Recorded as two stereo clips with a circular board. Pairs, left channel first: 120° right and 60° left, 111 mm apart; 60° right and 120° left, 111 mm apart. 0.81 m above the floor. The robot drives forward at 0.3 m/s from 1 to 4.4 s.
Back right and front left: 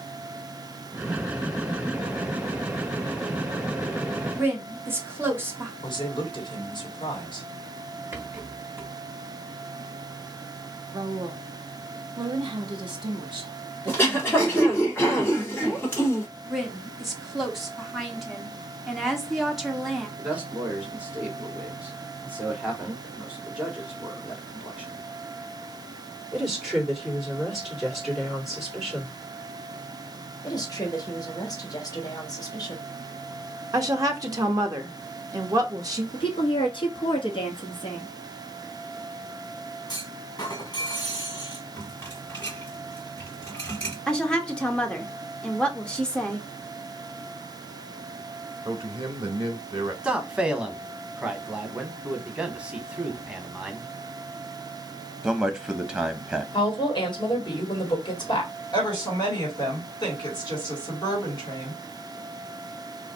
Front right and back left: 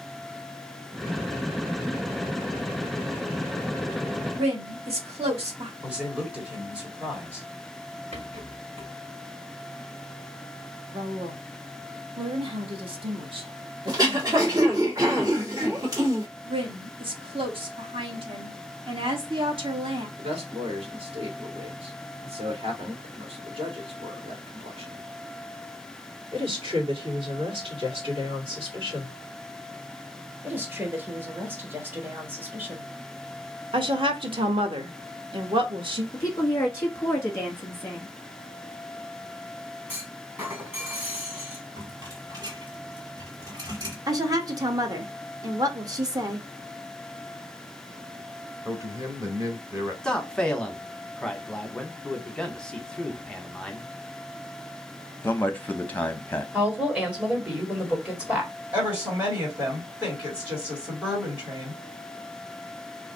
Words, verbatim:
Rin is close by. Jose looked at him in surprise. Raul, learn how to distinguish. Rin is close behind him, and as the otter lands... The best lawyers in the state were Whigs, and so it happened that most of the judges were of that complexion. It is true that he was arrested yesterday on suspicion. It is true that he was arrested yesterday on suspicion. I shall have to tell Mother. And what will she... The people here are too poor to dance and sing. I shall have to tell Mother. And what will she say? Oh, to him the nymph there... Stop, Phelan, cried Gladwin, who had begun to see through the pantomime. So much for the time, Pat. How old will Anne's mother be when the book gets back? Ever so many of them think it's just a suburban train.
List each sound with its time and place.
4.3 s a woman speaking: 130° left, 1.3 m
5.8 s a man speaking: 160° right, 1.6 m
8.1 s a rattle: 125° left, 1.2 m
10.9 s a woman speaking: 95° left, 0.8 m
13.9 s throat clearing: 170° left, 1.9 m
16.4 s a woman speaking: 150° left, 1.0 m
20.2 s a man speaking: 140° left, 1.7 m
26.3 s a woman speaking: 150° left, 1.7 m
30.4 s a woman speaking: 170° right, 1.3 m
33.7 s a woman speaking: 105° left, 0.9 m
36.1 s a woman speaking: 120° right, 1.2 m
39.9 s a clunk: 170° right, 1.9 m
41.8 s a rattle: 170° left, 2.0 m
44.1 s a woman speaking: 160° left, 0.8 m
48.6 s a man speaking: 70° left, 0.8 m
50.0 s a man speaking: 5° left, 0.8 m
55.2 s a man speaking: 10° right, 0.5 m
56.5 s a woman speaking: 160° right, 1.6 m
58.7 s a woman speaking: 175° right, 1.9 m